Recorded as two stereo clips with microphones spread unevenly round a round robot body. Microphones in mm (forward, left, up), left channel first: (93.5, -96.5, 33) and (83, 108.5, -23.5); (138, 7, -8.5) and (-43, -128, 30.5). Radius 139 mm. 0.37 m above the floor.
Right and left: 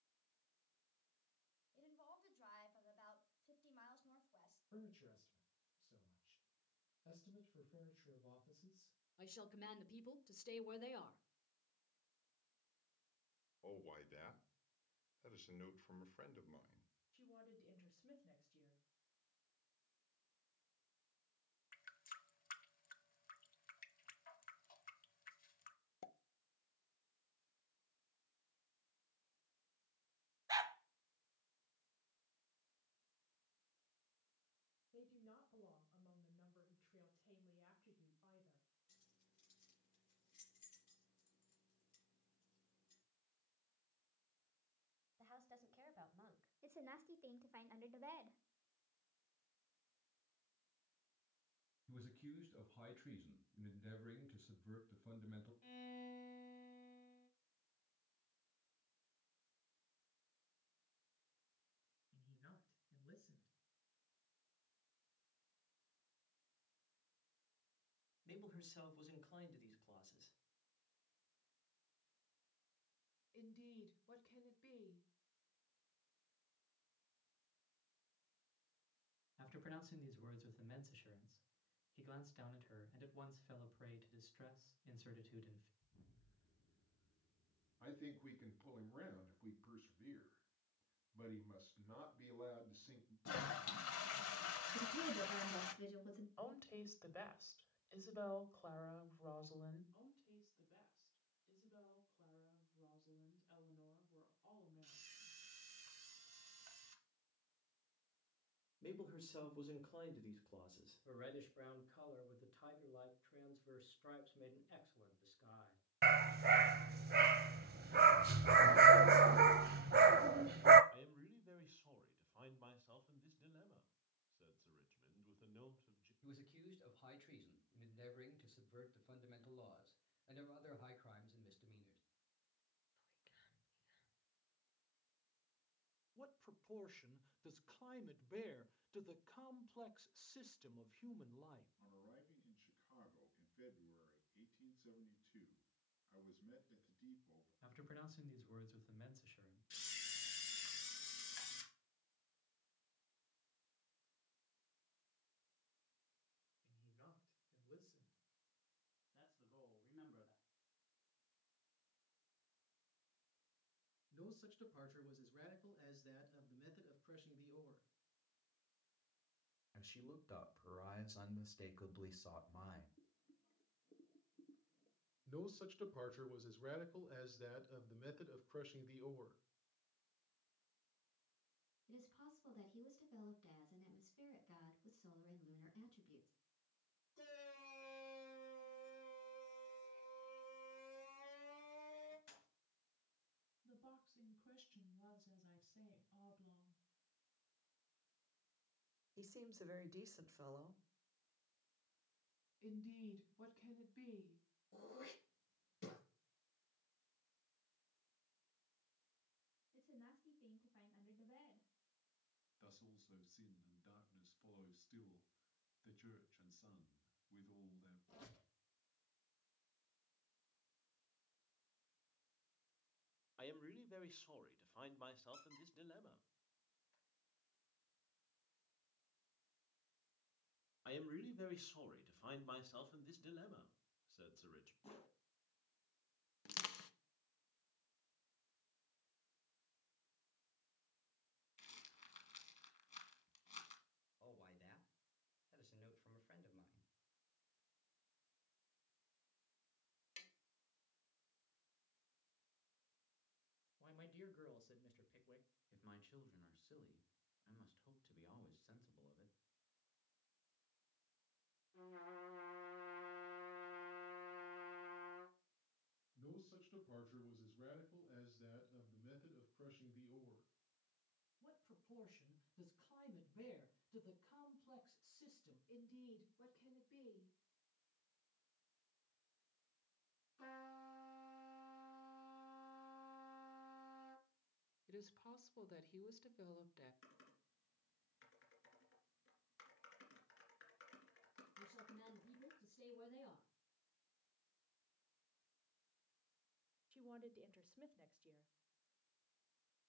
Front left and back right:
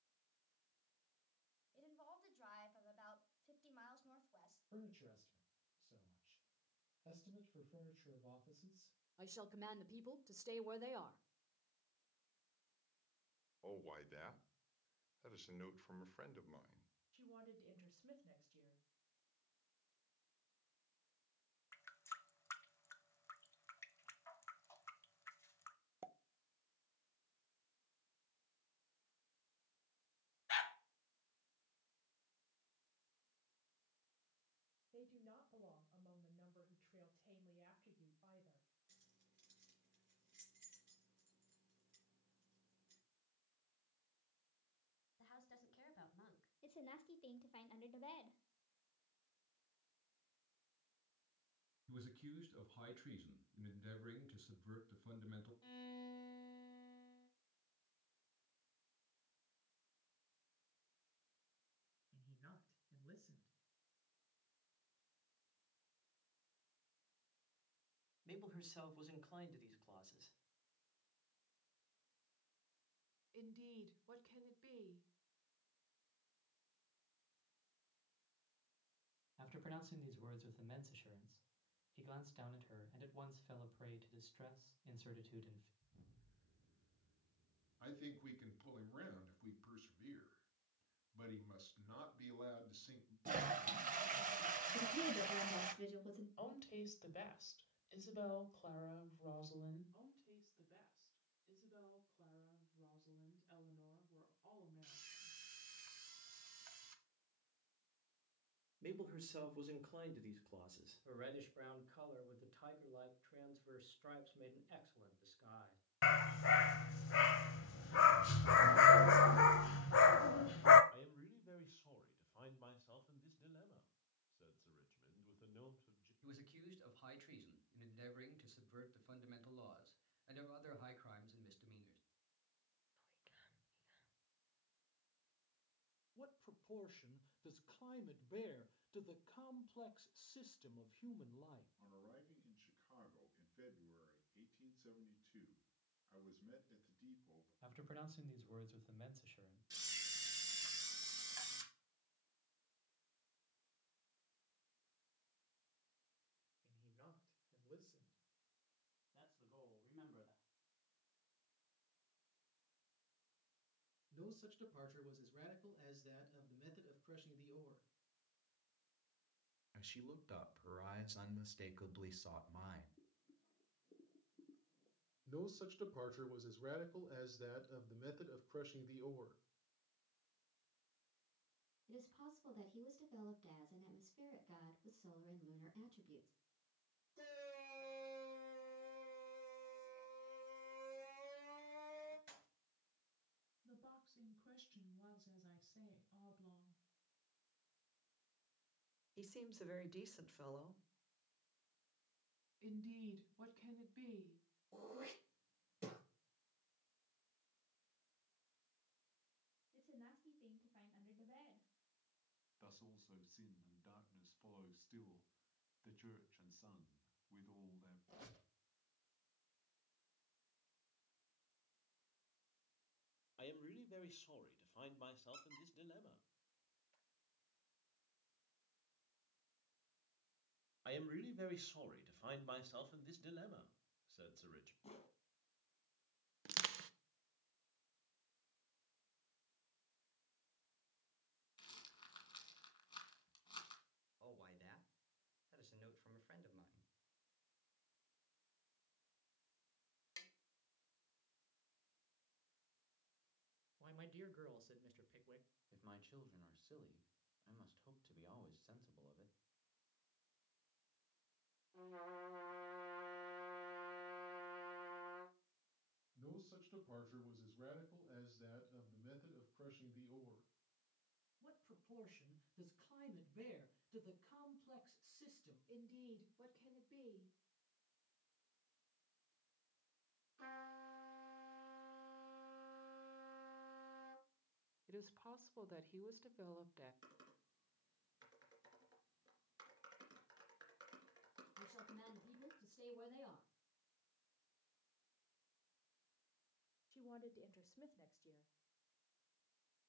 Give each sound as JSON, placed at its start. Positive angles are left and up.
{"t": 1.7, "sound": "a woman speaking", "azimuth_deg": -50, "distance_m": 2.5}
{"t": 4.7, "sound": "a man speaking", "azimuth_deg": -85, "distance_m": 3.0}
{"t": 9.2, "sound": "a woman speaking", "azimuth_deg": -60, "distance_m": 0.9}
{"t": 13.6, "sound": "a man speaking", "azimuth_deg": -40, "distance_m": 1.4}
{"t": 17.1, "sound": "a woman speaking", "azimuth_deg": -145, "distance_m": 2.5}
{"t": 21.7, "sound": "a running tap", "azimuth_deg": -35, "distance_m": 0.9}
{"t": 26.0, "sound": "a pop", "azimuth_deg": -55, "distance_m": 0.6}
{"t": 30.5, "sound": "a dog barking", "azimuth_deg": 25, "distance_m": 0.9}
{"t": 34.9, "sound": "a woman speaking", "azimuth_deg": -90, "distance_m": 1.9}
{"t": 38.9, "sound": "keys jangling", "azimuth_deg": -105, "distance_m": 5.0}
{"t": 45.2, "sound": "a woman speaking", "azimuth_deg": 25, "distance_m": 1.9}
{"t": 46.6, "sound": "a woman speaking", "azimuth_deg": 55, "distance_m": 0.9}
{"t": 51.9, "sound": "a man speaking", "azimuth_deg": 180, "distance_m": 3.0}
{"t": 55.6, "sound": "a violin", "azimuth_deg": -30, "distance_m": 1.4}
{"t": 62.1, "sound": "a man speaking", "azimuth_deg": -65, "distance_m": 6.5}
{"t": 68.2, "sound": "a man speaking", "azimuth_deg": -55, "distance_m": 3.0}
{"t": 73.3, "sound": "a woman speaking", "azimuth_deg": -140, "distance_m": 1.3}
{"t": 79.4, "sound": "a man speaking", "azimuth_deg": -75, "distance_m": 3.0}
{"t": 85.8, "sound": "an explosion", "azimuth_deg": -95, "distance_m": 2.5}
{"t": 87.8, "sound": "a man speaking", "azimuth_deg": -175, "distance_m": 2.5}
{"t": 93.2, "sound": "a toilet flushing", "azimuth_deg": -85, "distance_m": 1.0}
{"t": 94.7, "sound": "a woman speaking", "azimuth_deg": -80, "distance_m": 4.5}
{"t": 96.4, "sound": "a woman speaking", "azimuth_deg": 0, "distance_m": 2.0}
{"t": 99.9, "sound": "a woman speaking", "azimuth_deg": -105, "distance_m": 5.0}
{"t": 104.8, "sound": "a camera shutter", "azimuth_deg": 155, "distance_m": 0.7}
{"t": 108.8, "sound": "a man speaking", "azimuth_deg": -160, "distance_m": 1.1}
{"t": 111.0, "sound": "a man speaking", "azimuth_deg": -130, "distance_m": 2.5}
{"t": 116.0, "sound": "a dog barking", "azimuth_deg": 65, "distance_m": 0.8}
{"t": 120.9, "sound": "a man speaking", "azimuth_deg": 75, "distance_m": 1.3}
{"t": 126.2, "sound": "a man speaking", "azimuth_deg": -165, "distance_m": 1.9}
{"t": 133.0, "sound": "whispering", "azimuth_deg": -55, "distance_m": 1.2}
{"t": 136.2, "sound": "a man speaking", "azimuth_deg": 25, "distance_m": 0.9}
{"t": 141.8, "sound": "a man speaking", "azimuth_deg": -65, "distance_m": 6.0}
{"t": 147.6, "sound": "a man speaking", "azimuth_deg": -75, "distance_m": 2.5}
{"t": 149.7, "sound": "a camera shutter", "azimuth_deg": -70, "distance_m": 2.5}
{"t": 156.6, "sound": "a man speaking", "azimuth_deg": -75, "distance_m": 6.0}
{"t": 159.1, "sound": "a man speaking", "azimuth_deg": -75, "distance_m": 3.0}
{"t": 164.1, "sound": "a man speaking", "azimuth_deg": -85, "distance_m": 4.0}
{"t": 169.7, "sound": "a man speaking", "azimuth_deg": -175, "distance_m": 1.1}
{"t": 173.0, "sound": "boiling", "azimuth_deg": -35, "distance_m": 1.6}
{"t": 175.3, "sound": "a man speaking", "azimuth_deg": 145, "distance_m": 1.3}
{"t": 181.9, "sound": "a woman speaking", "azimuth_deg": -80, "distance_m": 3.5}
{"t": 187.2, "sound": "a shout", "azimuth_deg": -95, "distance_m": 6.5}
{"t": 192.3, "sound": "a pop", "azimuth_deg": -100, "distance_m": 7.0}
{"t": 193.6, "sound": "a woman speaking", "azimuth_deg": -100, "distance_m": 7.0}
{"t": 199.2, "sound": "a woman speaking", "azimuth_deg": 110, "distance_m": 0.9}
{"t": 202.6, "sound": "a woman speaking", "azimuth_deg": -125, "distance_m": 3.0}
{"t": 204.7, "sound": "throat clearing", "azimuth_deg": -65, "distance_m": 5.0}
{"t": 209.7, "sound": "a woman speaking", "azimuth_deg": -85, "distance_m": 3.5}
{"t": 212.6, "sound": "a man speaking", "azimuth_deg": -60, "distance_m": 2.5}
{"t": 218.1, "sound": "a squeak", "azimuth_deg": -95, "distance_m": 6.0}
{"t": 223.4, "sound": "a man speaking", "azimuth_deg": 15, "distance_m": 1.0}
{"t": 225.3, "sound": "a squeak", "azimuth_deg": -90, "distance_m": 6.5}
{"t": 230.8, "sound": "a man speaking", "azimuth_deg": -105, "distance_m": 1.9}
{"t": 234.8, "sound": "a whoosh", "azimuth_deg": -25, "distance_m": 1.3}
{"t": 236.4, "sound": "crushing", "azimuth_deg": -115, "distance_m": 0.7}
{"t": 241.6, "sound": "a rattle", "azimuth_deg": -30, "distance_m": 2.5}
{"t": 244.2, "sound": "a man speaking", "azimuth_deg": -150, "distance_m": 1.5}
{"t": 250.2, "sound": "tapping", "azimuth_deg": -25, "distance_m": 1.7}
{"t": 253.8, "sound": "a man speaking", "azimuth_deg": -130, "distance_m": 1.2}
{"t": 255.7, "sound": "a man speaking", "azimuth_deg": -70, "distance_m": 2.0}
{"t": 261.7, "sound": "a trumpet", "azimuth_deg": -70, "distance_m": 5.0}
{"t": 266.1, "sound": "a man speaking", "azimuth_deg": -65, "distance_m": 3.0}
{"t": 271.4, "sound": "a man speaking", "azimuth_deg": -100, "distance_m": 4.5}
{"t": 275.7, "sound": "a woman speaking", "azimuth_deg": -75, "distance_m": 5.5}
{"t": 280.4, "sound": "a trumpet", "azimuth_deg": -120, "distance_m": 4.0}
{"t": 284.9, "sound": "a woman speaking", "azimuth_deg": -55, "distance_m": 1.1}
{"t": 287.0, "sound": "typing on a keyboard", "azimuth_deg": -70, "distance_m": 3.0}
{"t": 291.6, "sound": "a woman speaking", "azimuth_deg": -55, "distance_m": 4.0}
{"t": 296.9, "sound": "a woman speaking", "azimuth_deg": 60, "distance_m": 0.8}